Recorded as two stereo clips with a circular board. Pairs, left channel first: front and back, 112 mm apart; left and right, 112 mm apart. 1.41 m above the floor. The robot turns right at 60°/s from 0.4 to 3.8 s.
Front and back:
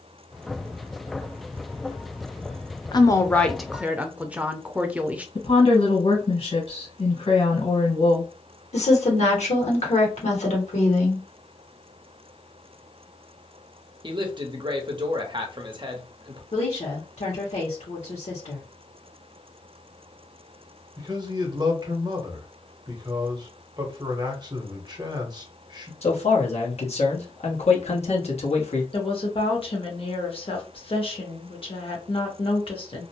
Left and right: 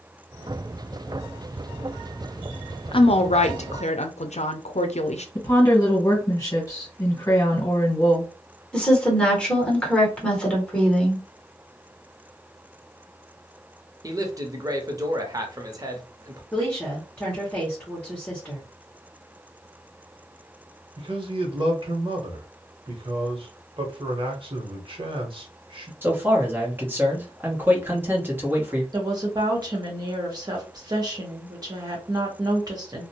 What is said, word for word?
I'm all right, declared Uncle John cordially. To ponder little workmanships in crayon or in wool. This is the natural and correct method of breathing. He lifted the grey fedora hat from his head. Felicia turned her face towards her sister. Because he had loved her mother. Because, but for an accident of chance, she... So far as I am concerned, I am quite contented to wait for you. There was about him an air of self-possession which I had not noticed in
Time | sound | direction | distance
2.9 | a woman speaking | 50° left | 0.5 m
5.3 | a woman speaking | 30° left | 1.3 m
8.7 | a woman speaking | 10° left | 1.1 m
14.0 | a man speaking | 145° right | 0.7 m
16.5 | a woman speaking | 15° left | 1.0 m
21.0 | a man speaking | 130° right | 0.9 m
26.0 | a man speaking | 20° right | 0.9 m
28.9 | a woman speaking | 35° right | 1.1 m